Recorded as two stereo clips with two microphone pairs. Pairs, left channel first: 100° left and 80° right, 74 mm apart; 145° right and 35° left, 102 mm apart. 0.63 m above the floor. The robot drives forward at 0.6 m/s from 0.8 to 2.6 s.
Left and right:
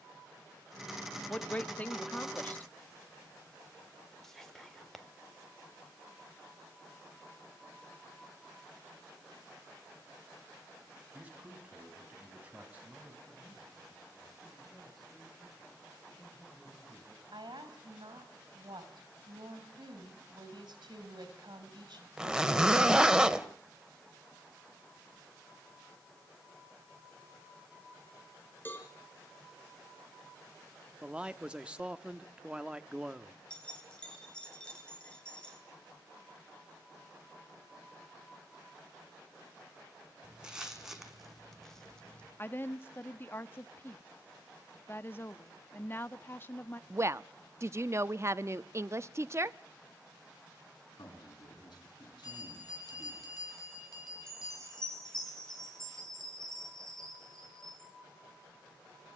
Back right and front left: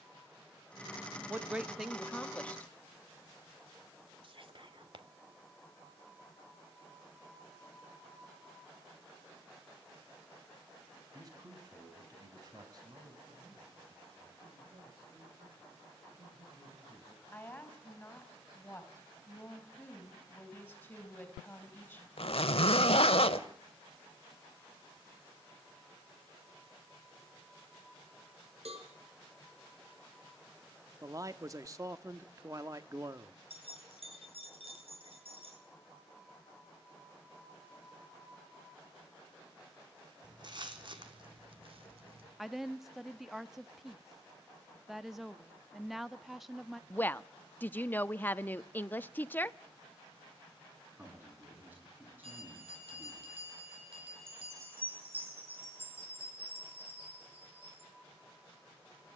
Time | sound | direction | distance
1.3 | a woman speaking | 65° left | 1.0 m
4.2 | whispering | 15° left | 1.9 m
11.1 | a man speaking | 10° right | 4.5 m
13.3 | a man speaking | 10° left | 9 m
17.3 | a woman speaking | 70° right | 3.5 m
22.2 | a zipper | 160° right | 1.1 m
28.6 | a cowbell | 35° left | 3 m
31.0 | a man speaking | 10° right | 0.9 m
33.5 | keys jangling | 20° left | 8 m
40.2 | footsteps | 5° right | 2.5 m
42.4 | a woman speaking | 125° left | 0.7 m
46.9 | a woman speaking | 80° right | 0.6 m
50.9 | a man speaking | 105° left | 7.5 m
52.2 | a bell | 65° left | 5.5 m
54.3 | a chime | 15° left | 7.5 m